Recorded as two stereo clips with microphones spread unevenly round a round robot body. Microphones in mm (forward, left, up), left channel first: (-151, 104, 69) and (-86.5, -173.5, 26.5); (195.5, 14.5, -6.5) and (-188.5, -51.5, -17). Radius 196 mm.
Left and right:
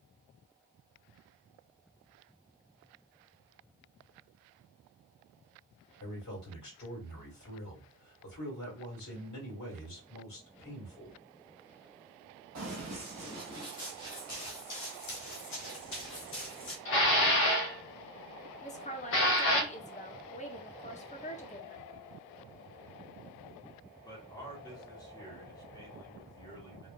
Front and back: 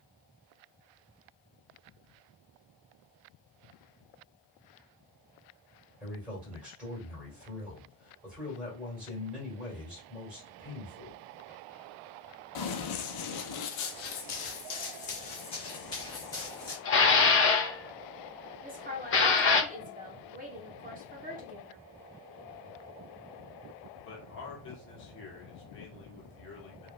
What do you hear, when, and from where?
6.0 s a man speaking: 105° left, 2.5 m
12.6 s running footsteps: 20° right, 0.8 m; by 16.8 s 95° left, 1.9 m
16.9 s dishes clattering: 60° left, 0.7 m
18.6 s a woman speaking: 160° left, 0.8 m
24.1 s a man speaking: 25° left, 1.1 m